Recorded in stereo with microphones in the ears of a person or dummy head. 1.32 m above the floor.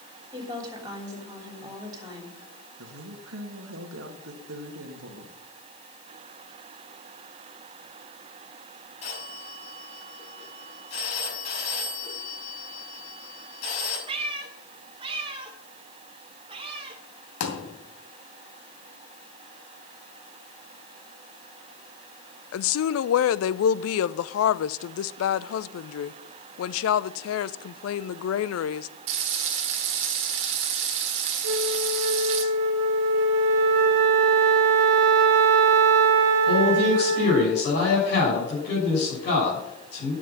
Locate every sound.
0.3 s a woman speaking: 15° right (ahead or behind), 3 m
2.8 s a woman speaking: 65° right (ahead or behind), 1.3 m
9.0 s a phone ringing: 45° left (ahead or behind), 6.5 m
14.1 s a cat meowing: 30° right (ahead or behind), 1.6 m
17.4 s a thud: 65° left (ahead or behind), 2.5 m
22.5 s a woman speaking: 75° left (ahead or behind), 0.6 m
29.1 s frying: 50° right (ahead or behind), 1.3 m
31.4 s a flute: 55° right (ahead or behind), 1.1 m
36.5 s a man speaking: 65° left (ahead or behind), 7 m